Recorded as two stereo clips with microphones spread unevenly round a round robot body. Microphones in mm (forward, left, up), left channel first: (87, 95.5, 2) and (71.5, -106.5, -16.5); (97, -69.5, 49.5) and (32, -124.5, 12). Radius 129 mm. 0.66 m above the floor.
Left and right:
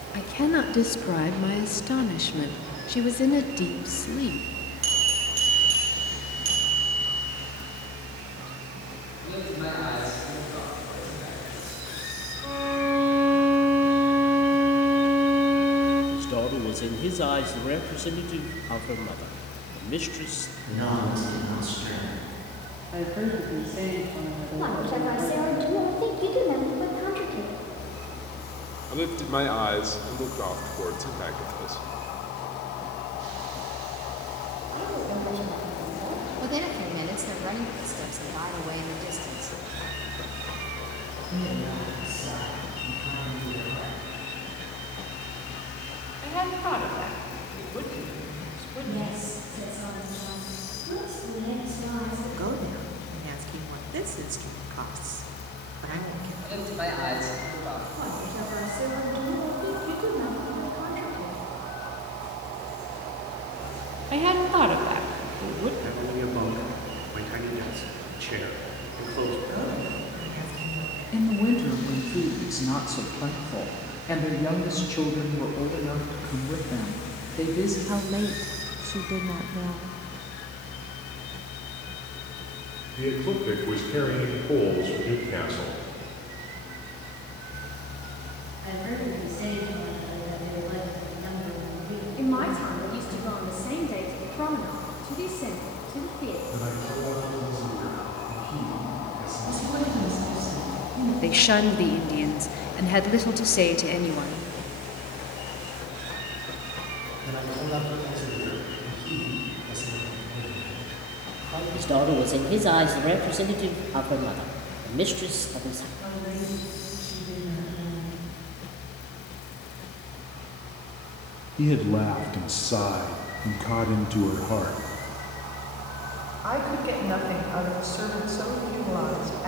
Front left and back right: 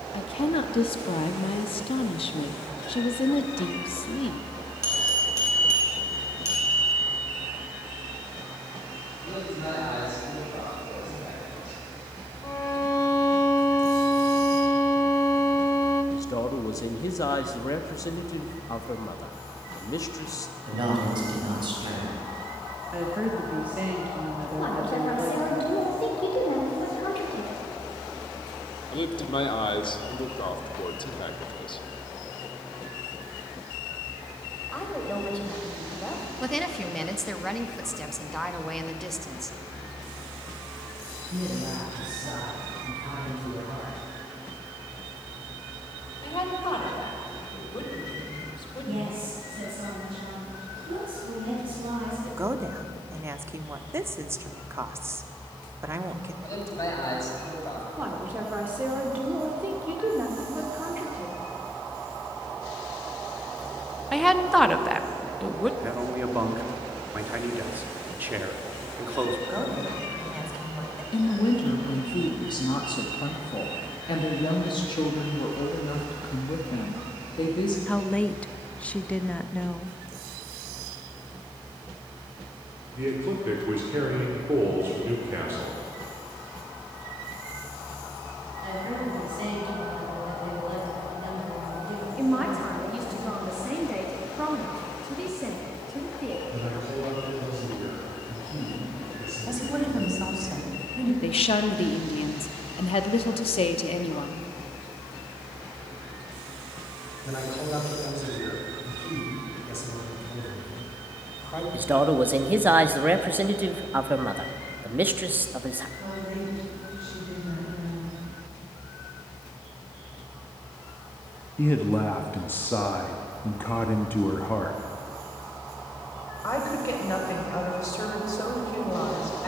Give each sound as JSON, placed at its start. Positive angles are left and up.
{"t": 0.1, "sound": "a woman speaking", "azimuth_deg": 55, "distance_m": 0.7}
{"t": 4.8, "sound": "a bell", "azimuth_deg": -95, "distance_m": 5.5}
{"t": 9.2, "sound": "a man speaking", "azimuth_deg": 120, "distance_m": 6.0}
{"t": 12.4, "sound": "a violin", "azimuth_deg": -15, "distance_m": 1.2}
{"t": 16.1, "sound": "a man speaking", "azimuth_deg": 95, "distance_m": 0.6}
{"t": 20.7, "sound": "a man speaking", "azimuth_deg": -125, "distance_m": 4.5}
{"t": 22.9, "sound": "a woman speaking", "azimuth_deg": -165, "distance_m": 1.2}
{"t": 24.6, "sound": "a woman speaking", "azimuth_deg": 20, "distance_m": 1.9}
{"t": 28.9, "sound": "a man speaking", "azimuth_deg": 5, "distance_m": 1.3}
{"t": 34.7, "sound": "a woman speaking", "azimuth_deg": -40, "distance_m": 4.0}
{"t": 36.4, "sound": "a woman speaking", "azimuth_deg": -100, "distance_m": 1.1}
{"t": 41.3, "sound": "a man speaking", "azimuth_deg": -170, "distance_m": 7.0}
{"t": 46.2, "sound": "a woman speaking", "azimuth_deg": 5, "distance_m": 3.5}
{"t": 48.8, "sound": "a woman speaking", "azimuth_deg": -150, "distance_m": 6.5}
{"t": 52.4, "sound": "a woman speaking", "azimuth_deg": -95, "distance_m": 1.2}
{"t": 56.4, "sound": "a man speaking", "azimuth_deg": -10, "distance_m": 5.0}
{"t": 58.0, "sound": "a woman speaking", "azimuth_deg": -85, "distance_m": 1.9}
{"t": 64.1, "sound": "a woman speaking", "azimuth_deg": -80, "distance_m": 1.1}
{"t": 65.8, "sound": "a man speaking", "azimuth_deg": -95, "distance_m": 1.8}
{"t": 69.5, "sound": "a woman speaking", "azimuth_deg": -60, "distance_m": 4.0}
{"t": 71.1, "sound": "a woman speaking", "azimuth_deg": 10, "distance_m": 1.4}
{"t": 77.9, "sound": "a woman speaking", "azimuth_deg": -80, "distance_m": 0.5}
{"t": 83.0, "sound": "a man speaking", "azimuth_deg": 160, "distance_m": 1.8}
{"t": 88.6, "sound": "a woman speaking", "azimuth_deg": -130, "distance_m": 7.0}
{"t": 92.2, "sound": "a man speaking", "azimuth_deg": 155, "distance_m": 1.1}
{"t": 96.5, "sound": "a man speaking", "azimuth_deg": 160, "distance_m": 4.0}
{"t": 99.5, "sound": "a woman speaking", "azimuth_deg": -55, "distance_m": 4.5}
{"t": 101.2, "sound": "a woman speaking", "azimuth_deg": 50, "distance_m": 0.8}
{"t": 107.2, "sound": "a man speaking", "azimuth_deg": -25, "distance_m": 4.5}
{"t": 111.7, "sound": "a man speaking", "azimuth_deg": -135, "distance_m": 0.8}
{"t": 116.0, "sound": "a woman speaking", "azimuth_deg": 160, "distance_m": 4.0}
{"t": 121.6, "sound": "a man speaking", "azimuth_deg": 130, "distance_m": 0.6}
{"t": 126.4, "sound": "a woman speaking", "azimuth_deg": -20, "distance_m": 4.0}